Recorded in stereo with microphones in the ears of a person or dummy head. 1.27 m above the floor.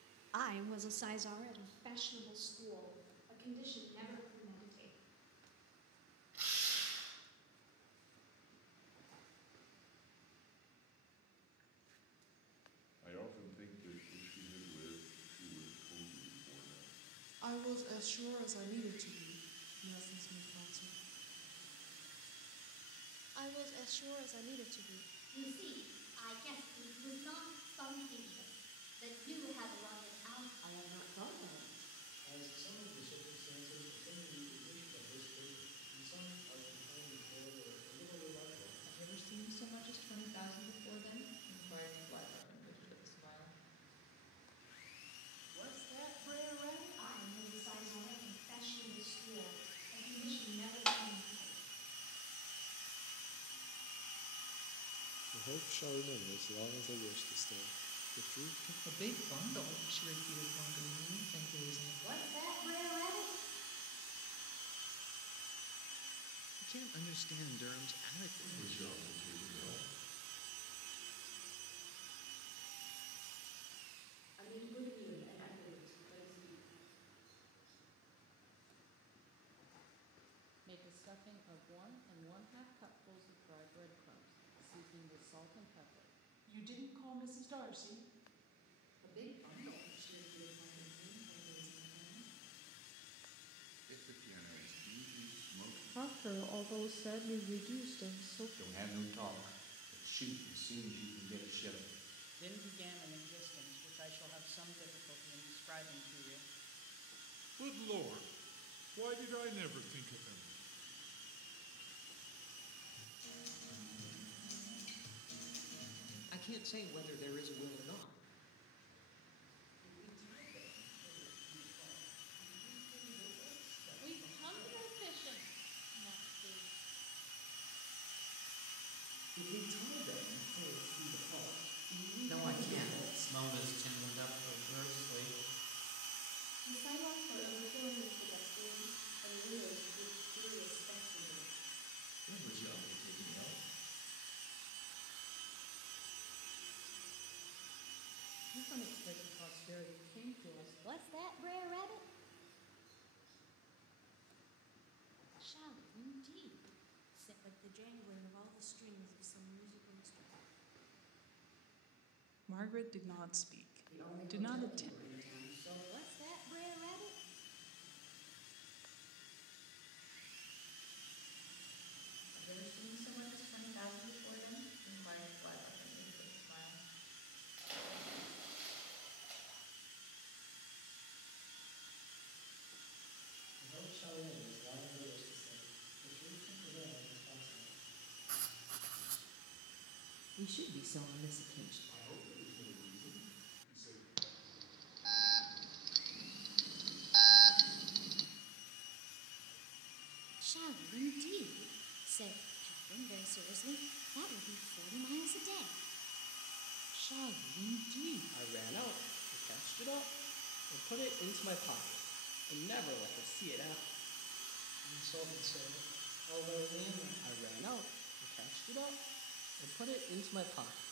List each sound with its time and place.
0.3 s a woman speaking: 70° right (ahead or behind), 0.6 m; by 4.9 s 15° right (ahead or behind), 5 m
6.3 s a drill: 15° right (ahead or behind), 3.5 m
13.0 s a man speaking: 10° left (ahead or behind), 1.8 m
17.4 s a woman speaking: 85° right, 1.4 m
23.4 s a woman speaking: 45° right (ahead or behind), 0.6 m
25.3 s a woman speaking: 5° left (ahead or behind), 4 m
30.6 s a woman speaking: 80° right, 1.4 m
32.2 s a man speaking: 30° left (ahead or behind), 6 m
38.9 s a woman speaking: 40° left (ahead or behind), 2 m
45.5 s a woman speaking: 65° right (ahead or behind), 2 m
47.0 s a woman speaking: centre (ahead or behind), 6.5 m
50.9 s tapping: 5° left (ahead or behind), 0.7 m
55.3 s a man speaking: 35° left (ahead or behind), 0.5 m
58.9 s a woman speaking: centre (ahead or behind), 1.5 m
62.0 s a woman speaking: 20° right (ahead or behind), 4 m
66.6 s a man speaking: 55° left (ahead or behind), 0.5 m
68.4 s a man speaking: 10° left (ahead or behind), 3.5 m
74.4 s a woman speaking: 20° left (ahead or behind), 4 m
80.7 s a woman speaking: 20° right (ahead or behind), 0.7 m
86.5 s a woman speaking: 25° right (ahead or behind), 1.9 m
89.0 s a woman speaking: 75° right (ahead or behind), 3 m
93.9 s a man speaking: 80° right, 1.2 m
96.0 s a woman speaking: centre (ahead or behind), 0.6 m
98.6 s a man speaking: 15° right (ahead or behind), 1.5 m
102.4 s a man speaking: 10° right (ahead or behind), 1.2 m
107.6 s a man speaking: 45° right (ahead or behind), 0.8 m
113.0 s a guitar: 35° left (ahead or behind), 2 m
116.3 s a man speaking: 50° left (ahead or behind), 1.1 m
119.8 s a man speaking: centre (ahead or behind), 6.5 m
124.0 s a woman speaking: 30° right (ahead or behind), 1.2 m
129.4 s a man speaking: 65° right (ahead or behind), 2 m
132.3 s a man speaking: 70° right (ahead or behind), 2 m
136.7 s a woman speaking: 75° right (ahead or behind), 3 m
142.3 s a man speaking: 70° left (ahead or behind), 1.8 m
148.5 s a woman speaking: 20° left (ahead or behind), 1.2 m
150.8 s a woman speaking: 25° right (ahead or behind), 0.7 m
155.4 s a woman speaking: centre (ahead or behind), 1.2 m
157.4 s a woman speaking: 70° right (ahead or behind), 1.4 m
162.5 s a woman speaking: 65° right (ahead or behind), 0.6 m
163.9 s a woman speaking: 70° right (ahead or behind), 3.5 m
165.9 s a woman speaking: 35° right (ahead or behind), 0.6 m
172.3 s a woman speaking: 65° left (ahead or behind), 2.5 m
177.6 s a splash: 10° right (ahead or behind), 3 m
183.6 s a man speaking: centre (ahead or behind), 7 m
188.3 s writing: 40° right (ahead or behind), 0.6 m
190.4 s a woman speaking: 70° right (ahead or behind), 0.8 m
191.9 s a man speaking: 10° left (ahead or behind), 5.5 m
194.2 s an alarm: 25° right (ahead or behind), 0.6 m
200.4 s a woman speaking: 35° right (ahead or behind), 0.5 m
206.9 s a woman speaking: 25° right (ahead or behind), 0.5 m
208.3 s a man speaking: 40° left (ahead or behind), 0.9 m
214.8 s a man speaking: 20° right (ahead or behind), 2.5 m
217.2 s a man speaking: 65° right (ahead or behind), 0.5 m